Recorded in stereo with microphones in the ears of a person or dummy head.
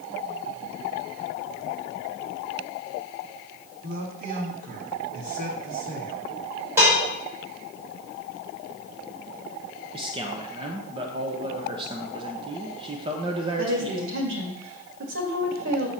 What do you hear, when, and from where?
3.8 s a man speaking: 60° right (ahead or behind), 2 m
6.8 s dishes clattering: 15° right (ahead or behind), 4 m
9.9 s a man speaking: 30° right (ahead or behind), 0.9 m
13.6 s a woman speaking: 65° right (ahead or behind), 2.0 m